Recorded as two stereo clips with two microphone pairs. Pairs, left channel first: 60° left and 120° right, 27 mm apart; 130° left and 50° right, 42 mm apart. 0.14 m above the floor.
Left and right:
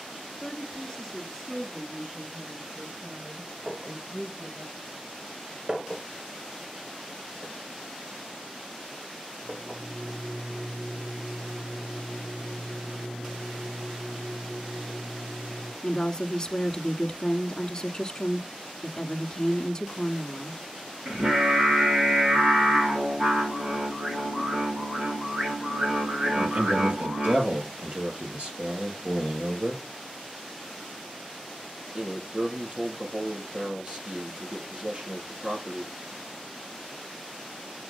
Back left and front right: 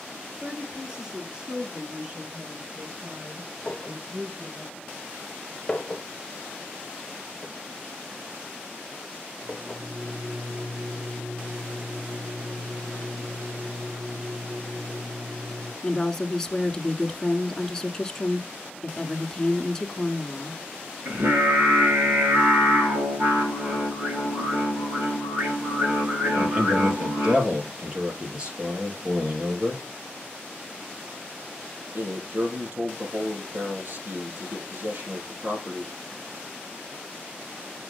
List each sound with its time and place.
0.4 s a woman speaking: 25° left, 1.8 m; by 4.7 s 100° right, 3 m
3.6 s a clink: 170° right, 1.5 m
9.4 s a microwave: 60° right, 2.5 m
15.8 s a woman speaking: 65° left, 1.1 m
21.1 s singing: 90° right, 5.5 m
26.4 s a man speaking: 115° right, 3.5 m
31.9 s a man speaking: 80° right, 4 m